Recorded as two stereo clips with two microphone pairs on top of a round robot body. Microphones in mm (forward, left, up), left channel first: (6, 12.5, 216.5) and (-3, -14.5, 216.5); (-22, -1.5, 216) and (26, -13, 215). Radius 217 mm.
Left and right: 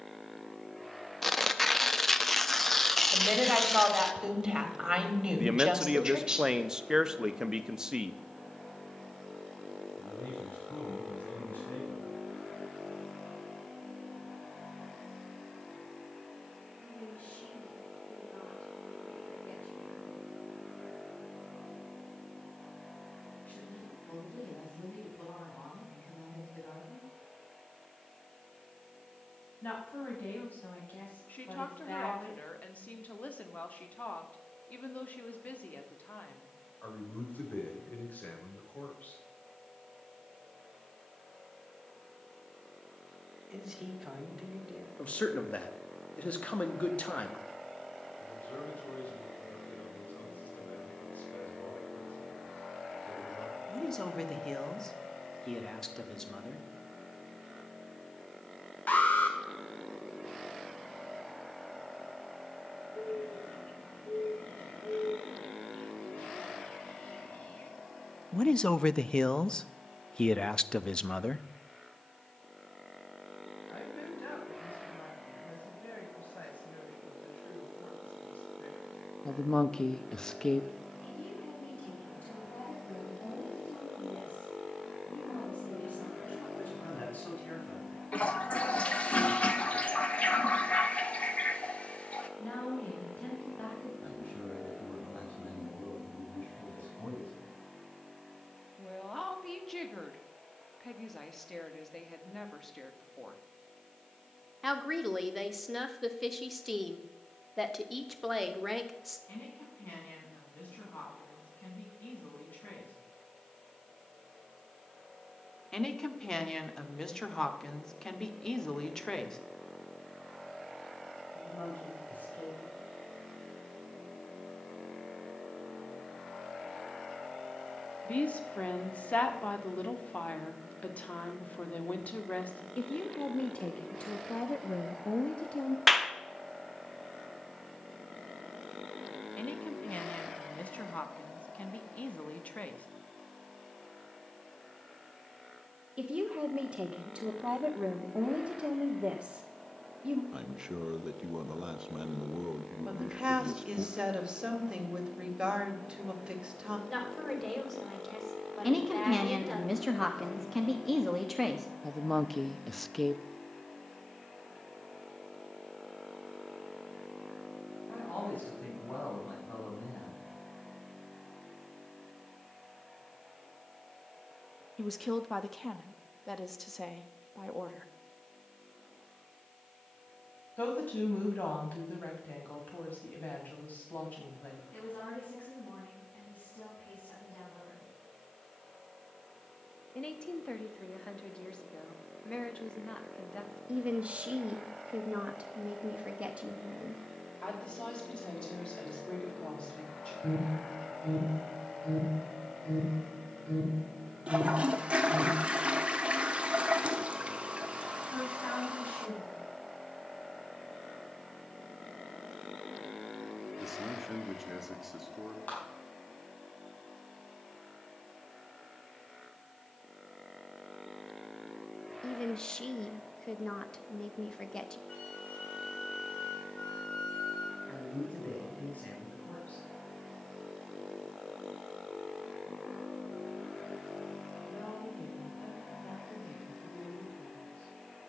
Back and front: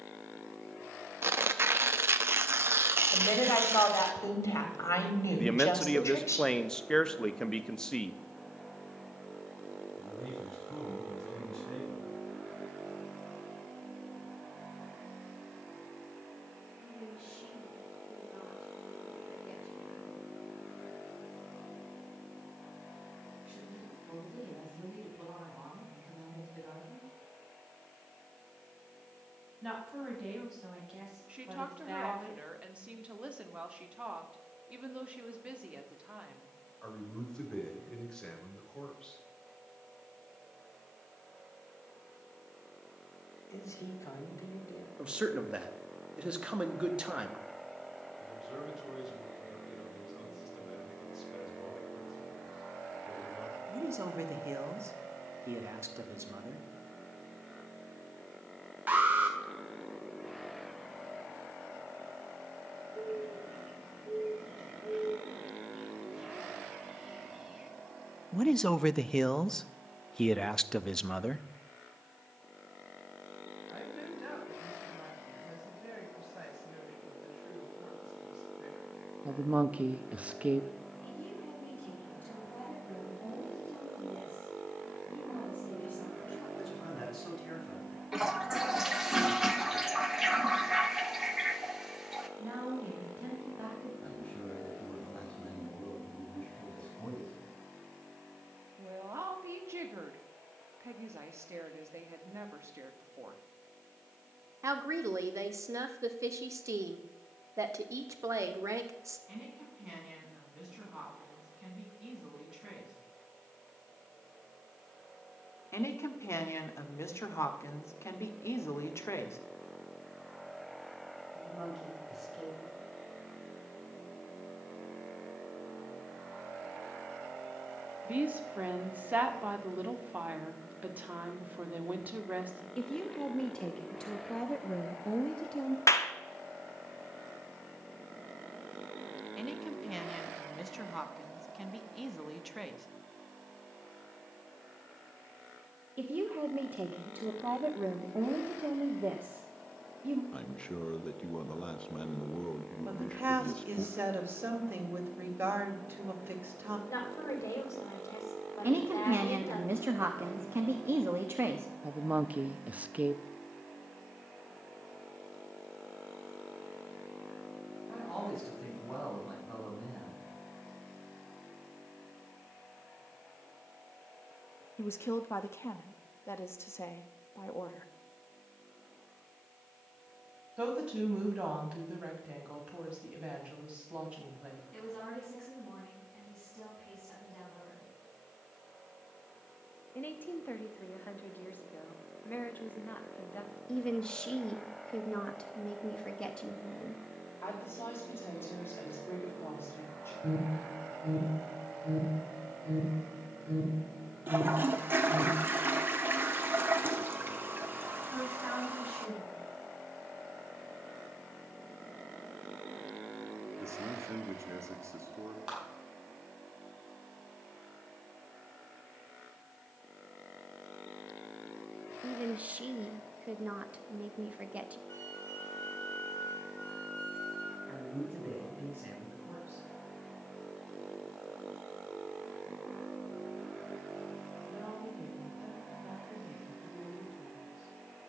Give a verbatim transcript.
The minute I saw that plume tap, I knew. The immensity of this plane scarcely can be conceived. Not for a day or so, I guess. She talked to her auditor and seemed to listen while she talked, even though she was busy at the time. I removed the bed and examined the corpse. Is he kind to you, dear? I'm certain of that. It has come in good time. The observatory is He's over the hills, he had asked of his mother. What is over the hills? He had asked of his mother. I have no doubt that Mister Martin has a very precise noting of the true purpose of this affair. Will the monkey escape? You had me take you to a private room only to tell me this. You want to save yourself the trouble. Joanna, that's so terrifying. Now may the tenth back of I'm sure that you are the last man in the world who would wish to disappoint us. Well, I'll be jiggered. Peggy's eyes stared as they had never stared before. How greedily they snuffed the fishy steam, that to each blade ranked. Any companion of Mister Hopkins can be easily traced. Any companion of Mister Hopkins can be easily traced. The monkey escaped. These friends sat by the little fire a time before they went to rest. If you had me take you to a private room only to tell me... Any companion of Mister Hopkins can be easily traced. If you had me take you to a private room only to tell me this, you... I'm sure that you are the last man in the world who would wish to be... But the past is said of something with regard to a fixed time. Not for a day or so, I guess. But any companion of Mister Hopkins can be easily traced. Will the monkey escape? I always think well of my fellow man. He was killed by the cannon, that is to say, by order. So the two moved on through the rectangle towards the evangelist's lodging place. It was already six in the morning, and he still paced up and down the room. In eighteen thirty-three, a hundred years ago, marriage was not conducted. Even she could not make me forget you, Helen. Add the sliced potatoes and a sprig of parsley. No sound of shooting. The solution, which has its historic... Even she could not make me forget you. I removed the bed and examined the corpse. Now may the tenth Doctor leave the building plans.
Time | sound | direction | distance
1.2 | tearing paper | 10° right | 1.0 m
3.1 | a woman speaking | 175° right | 2.5 m
5.4 | a man speaking | 130° right | 1.1 m
10.0 | a man speaking | 85° left | 8 m
16.8 | a woman speaking | 65° left | 7 m
23.5 | a woman speaking | 50° left | 7 m
29.6 | a woman speaking | 65° left | 5 m
31.3 | a woman speaking | 50° left | 1.9 m
36.8 | a man speaking | 90° left | 3 m
43.5 | a man speaking | 170° left | 2.5 m
45.0 | a man speaking | 50° left | 1.7 m
48.2 | a man speaking | 65° left | 3.5 m
53.7 | a man speaking | straight ahead | 1.6 m
58.9 | an alarm | 45° left | 1.7 m
63.0 | a bird | 60° left | 2 m
68.3 | a man speaking | 95° left | 0.8 m
73.7 | a woman speaking | 65° left | 4.5 m
79.2 | a woman speaking | 25° left | 0.8 m
81.0 | a woman speaking | 100° left | 5 m
86.6 | a man speaking | 75° left | 5 m
88.1 | a toilet flushing | 65° left | 1.4 m
92.4 | a woman speaking | 35° left | 4.5 m
94.0 | a man speaking | 95° left | 6 m
98.8 | a woman speaking | 10° right | 1.8 m
104.6 | a woman speaking | 25° right | 1.5 m
109.3 | a woman speaking | 65° left | 6.5 m
115.7 | a woman speaking | 140° left | 1.6 m
121.3 | a woman speaking | 75° left | 3.5 m
128.1 | a woman speaking | 40° left | 1.6 m
132.8 | a woman speaking | 95° left | 1.4 m
135.9 | a clap | 160° left | 1.2 m
139.4 | a woman speaking | 75° left | 1.3 m
146.0 | a woman speaking | 55° right | 1.5 m
150.3 | a man speaking | 145° right | 0.9 m
152.8 | a woman speaking | 50° right | 2 m
156.9 | a woman speaking | 150° left | 3.5 m
158.6 | a woman speaking | 20° right | 1.3 m
161.8 | a woman speaking | 10° right | 0.8 m
167.9 | a man speaking | 75° left | 6 m
174.8 | a woman speaking | 150° left | 1.0 m
180.6 | a woman speaking | 55° left | 4 m
184.7 | a woman speaking | 85° left | 6 m
189.9 | a woman speaking | 120° left | 1.5 m
193.7 | a woman speaking | 125° right | 1.5 m
197.4 | a woman speaking | 115° left | 4 m
200.2 | an alarm | 20° left | 3.5 m
204.3 | a toilet flushing | 60° right | 1.0 m
208.1 | a woman speaking | 50° left | 7 m
213.6 | a man speaking | 30° right | 1.4 m
215.5 | a clap | 65° left | 5 m
222.0 | a woman speaking | 25° left | 1.1 m
224.9 | a flute | 125° left | 3.5 m
227.7 | a man speaking | 35° left | 5 m
234.5 | a woman speaking | 65° left | 3.5 m